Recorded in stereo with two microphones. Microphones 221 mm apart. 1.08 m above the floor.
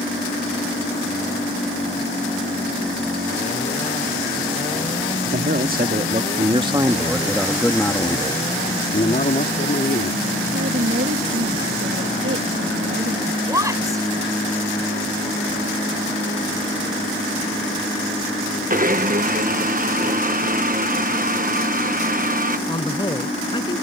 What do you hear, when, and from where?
5.2 s a man speaking: 50° right (ahead or behind); by 10.2 s 50° left (ahead or behind)
10.5 s a woman speaking: 65° right (ahead or behind)
13.4 s a woman speaking: 15° right (ahead or behind)
18.7 s a blender: 40° right (ahead or behind)
22.7 s a man speaking: 20° left (ahead or behind)